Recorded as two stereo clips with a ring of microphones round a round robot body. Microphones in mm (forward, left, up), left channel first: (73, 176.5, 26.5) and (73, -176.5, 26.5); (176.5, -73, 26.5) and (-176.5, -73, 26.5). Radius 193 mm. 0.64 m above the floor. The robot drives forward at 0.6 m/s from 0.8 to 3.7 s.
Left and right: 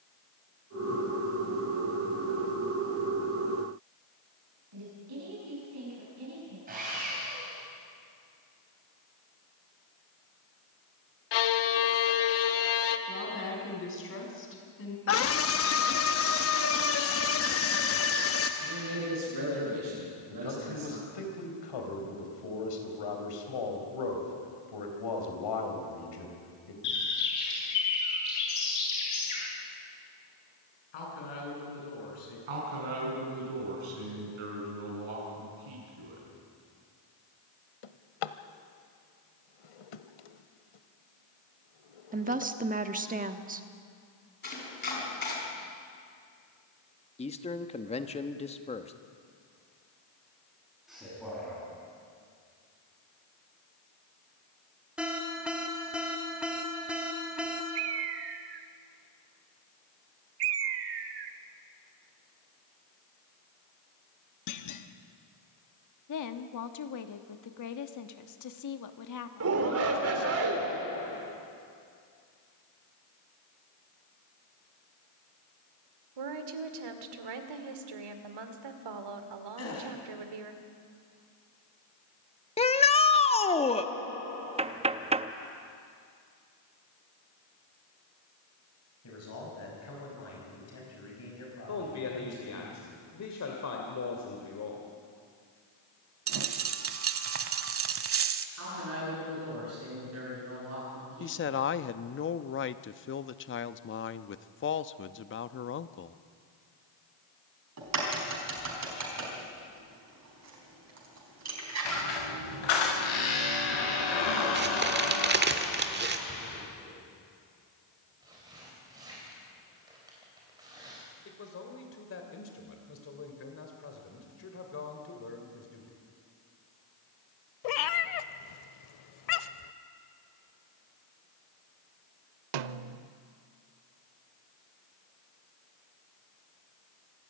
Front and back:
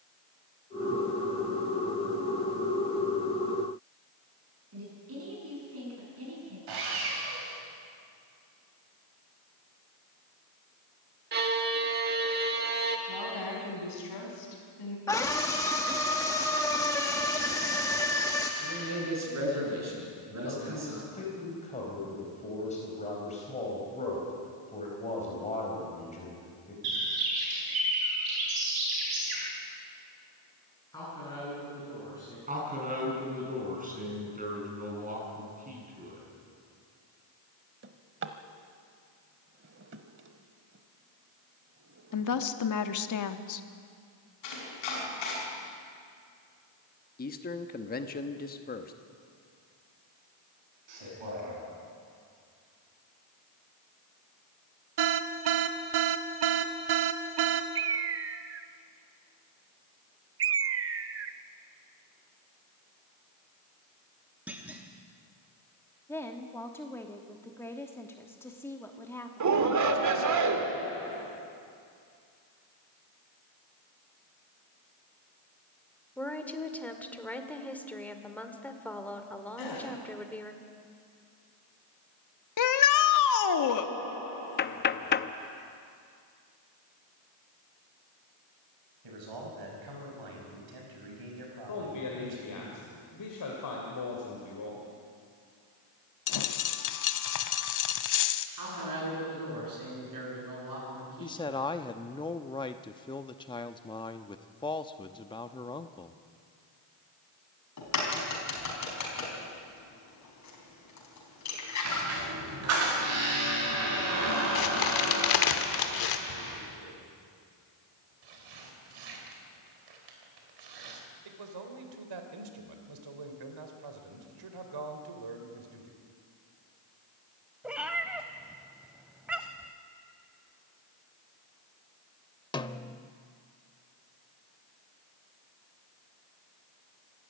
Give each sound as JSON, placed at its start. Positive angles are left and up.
{"t": 4.7, "sound": "a woman speaking", "azimuth_deg": -130, "distance_m": 8.5}
{"t": 6.7, "sound": "sawing", "azimuth_deg": -160, "distance_m": 4.5}
{"t": 11.3, "sound": "a violin", "azimuth_deg": 115, "distance_m": 1.1}
{"t": 13.1, "sound": "a woman speaking", "azimuth_deg": 35, "distance_m": 4.5}
{"t": 15.1, "sound": "a scream", "azimuth_deg": 75, "distance_m": 1.0}
{"t": 18.6, "sound": "a man speaking", "azimuth_deg": -135, "distance_m": 8.0}
{"t": 20.3, "sound": "a man speaking", "azimuth_deg": 75, "distance_m": 4.0}
{"t": 26.8, "sound": "a bird", "azimuth_deg": 140, "distance_m": 7.5}
{"t": 30.9, "sound": "a man speaking", "azimuth_deg": 80, "distance_m": 8.5}
{"t": 32.5, "sound": "a man speaking", "azimuth_deg": -110, "distance_m": 5.5}
{"t": 37.8, "sound": "a drawer", "azimuth_deg": 120, "distance_m": 0.7}
{"t": 42.1, "sound": "a woman speaking", "azimuth_deg": -25, "distance_m": 1.2}
{"t": 44.4, "sound": "chopping", "azimuth_deg": 25, "distance_m": 6.5}
{"t": 47.2, "sound": "a man speaking", "azimuth_deg": 35, "distance_m": 1.1}
{"t": 50.9, "sound": "a man speaking", "azimuth_deg": 180, "distance_m": 7.0}
{"t": 55.0, "sound": "an alarm", "azimuth_deg": -175, "distance_m": 1.3}
{"t": 57.8, "sound": "a bird", "azimuth_deg": -125, "distance_m": 0.7}
{"t": 64.5, "sound": "a clunk", "azimuth_deg": 95, "distance_m": 1.1}
{"t": 66.1, "sound": "a woman speaking", "azimuth_deg": 80, "distance_m": 1.3}
{"t": 69.4, "sound": "a shout", "azimuth_deg": -140, "distance_m": 2.5}
{"t": 76.2, "sound": "a woman speaking", "azimuth_deg": -85, "distance_m": 1.9}
{"t": 79.6, "sound": "a gasp", "azimuth_deg": 40, "distance_m": 4.5}
{"t": 82.6, "sound": "a shout", "azimuth_deg": 20, "distance_m": 1.1}
{"t": 84.6, "sound": "knocking", "azimuth_deg": -30, "distance_m": 0.6}
{"t": 89.0, "sound": "a man speaking", "azimuth_deg": 145, "distance_m": 5.5}
{"t": 91.7, "sound": "a man speaking", "azimuth_deg": 45, "distance_m": 2.5}
{"t": 96.3, "sound": "a dropped coin", "azimuth_deg": -35, "distance_m": 0.9}
{"t": 98.6, "sound": "a man speaking", "azimuth_deg": -145, "distance_m": 10.0}
{"t": 101.2, "sound": "a man speaking", "azimuth_deg": 65, "distance_m": 0.6}
{"t": 107.8, "sound": "a crack", "azimuth_deg": -45, "distance_m": 4.5}
{"t": 111.8, "sound": "a squeak", "azimuth_deg": 125, "distance_m": 6.0}
{"t": 114.5, "sound": "a crack", "azimuth_deg": -25, "distance_m": 1.4}
{"t": 116.3, "sound": "tearing paper", "azimuth_deg": -170, "distance_m": 3.5}
{"t": 121.2, "sound": "a man speaking", "azimuth_deg": 150, "distance_m": 2.5}
{"t": 127.6, "sound": "a cat meowing", "azimuth_deg": 95, "distance_m": 0.5}
{"t": 132.5, "sound": "a snare drum", "azimuth_deg": -80, "distance_m": 0.6}